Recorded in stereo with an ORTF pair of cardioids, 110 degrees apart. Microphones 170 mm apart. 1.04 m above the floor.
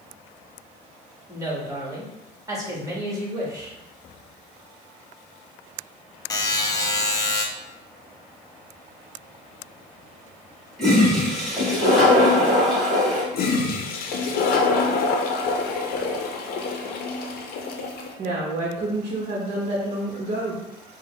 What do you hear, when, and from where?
1.3 s a woman speaking: 20° right, 1.6 m
6.3 s a buzzer: 20° left, 0.6 m
10.8 s a toilet flushing: 5° left, 1.9 m
13.3 s a toilet flushing: 60° left, 0.6 m
18.2 s a woman speaking: 50° right, 0.9 m